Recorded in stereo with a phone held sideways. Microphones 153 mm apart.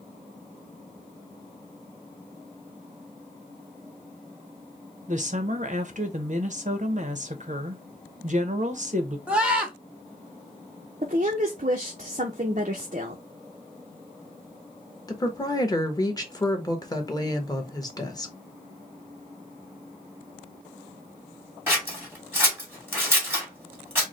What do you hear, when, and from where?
5.1 s a woman speaking: 55° right (ahead or behind), 0.9 m
9.3 s a scream: 5° right (ahead or behind), 1.2 m
11.0 s a woman speaking: 50° right (ahead or behind), 0.7 m
15.1 s a woman speaking: 25° left (ahead or behind), 1.0 m
21.7 s scissors: 15° right (ahead or behind), 2.5 m